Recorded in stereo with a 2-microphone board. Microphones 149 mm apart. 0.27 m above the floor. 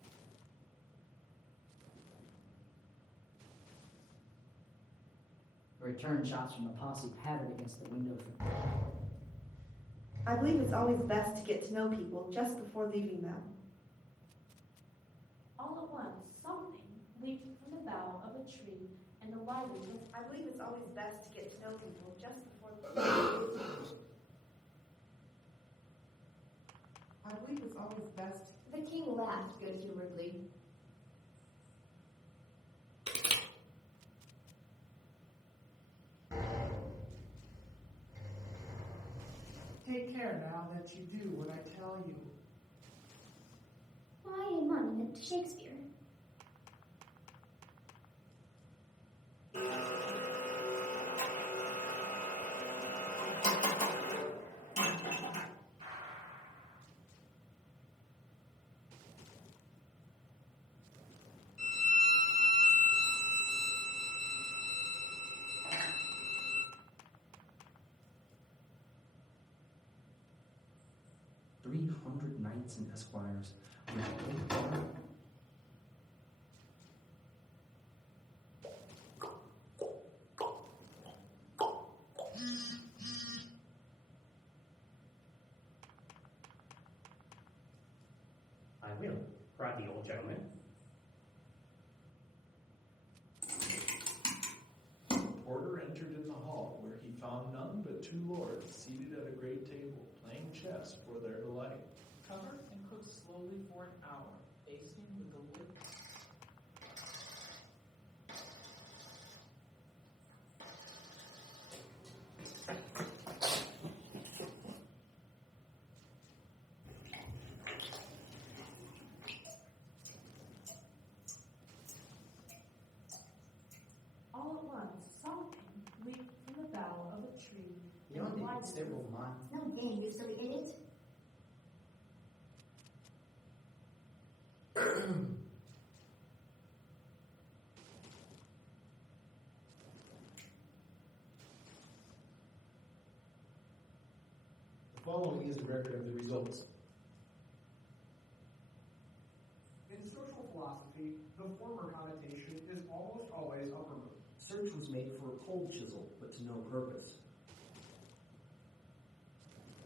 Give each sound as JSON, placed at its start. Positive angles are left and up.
{"t": 5.8, "sound": "a man speaking", "side_deg": 20, "distance_m": 1.2}
{"t": 8.4, "sound": "a sliding door", "side_deg": -20, "distance_m": 0.9}
{"t": 10.3, "sound": "a woman speaking", "side_deg": -10, "distance_m": 1.1}
{"t": 15.6, "sound": "a woman speaking", "side_deg": -20, "distance_m": 1.6}
{"t": 20.1, "sound": "a woman speaking", "side_deg": 10, "distance_m": 1.0}
{"t": 22.8, "sound": "a cough", "side_deg": -5, "distance_m": 1.1}
{"t": 27.2, "sound": "a woman speaking", "side_deg": 40, "distance_m": 1.6}
{"t": 28.6, "sound": "a woman speaking", "side_deg": -25, "distance_m": 1.4}
{"t": 33.1, "sound": "crushing", "side_deg": -45, "distance_m": 0.6}
{"t": 36.3, "sound": "a sliding door", "side_deg": -20, "distance_m": 1.1}
{"t": 39.8, "sound": "a woman speaking", "side_deg": -20, "distance_m": 1.4}
{"t": 44.2, "sound": "a woman speaking", "side_deg": -10, "distance_m": 1.0}
{"t": 49.5, "sound": "a blender", "side_deg": 50, "distance_m": 1.1}
{"t": 55.8, "sound": "a gunshot", "side_deg": -40, "distance_m": 1.8}
{"t": 61.6, "sound": "a violin", "side_deg": 60, "distance_m": 0.9}
{"t": 65.7, "sound": "cutlery clinking", "side_deg": -60, "distance_m": 1.0}
{"t": 71.6, "sound": "a man speaking", "side_deg": 0, "distance_m": 1.3}
{"t": 73.9, "sound": "a rattle", "side_deg": -10, "distance_m": 0.7}
{"t": 78.6, "sound": "ticking", "side_deg": -15, "distance_m": 0.6}
{"t": 82.3, "sound": "a phone buzzing", "side_deg": 80, "distance_m": 2.0}
{"t": 88.8, "sound": "a man speaking", "side_deg": 25, "distance_m": 1.0}
{"t": 93.4, "sound": "typing on a keyboard", "side_deg": 35, "distance_m": 0.9}
{"t": 95.3, "sound": "a man speaking", "side_deg": 5, "distance_m": 1.7}
{"t": 102.2, "sound": "a woman speaking", "side_deg": 30, "distance_m": 1.1}
{"t": 105.8, "sound": "a dropped coin", "side_deg": -55, "distance_m": 1.4}
{"t": 111.7, "sound": "running footsteps", "side_deg": 0, "distance_m": 1.3}
{"t": 116.8, "sound": "chewing", "side_deg": -25, "distance_m": 1.0}
{"t": 119.4, "sound": "dripping", "side_deg": -50, "distance_m": 1.4}
{"t": 124.3, "sound": "a woman speaking", "side_deg": -25, "distance_m": 1.5}
{"t": 128.1, "sound": "a man speaking", "side_deg": 15, "distance_m": 0.9}
{"t": 129.4, "sound": "a woman speaking", "side_deg": 20, "distance_m": 1.8}
{"t": 134.8, "sound": "throat clearing", "side_deg": 35, "distance_m": 1.4}
{"t": 140.4, "sound": "a finger snap", "side_deg": 45, "distance_m": 1.2}
{"t": 144.9, "sound": "a man speaking", "side_deg": 55, "distance_m": 2.0}
{"t": 149.9, "sound": "a man speaking", "side_deg": 25, "distance_m": 1.8}
{"t": 154.4, "sound": "a man speaking", "side_deg": 20, "distance_m": 1.2}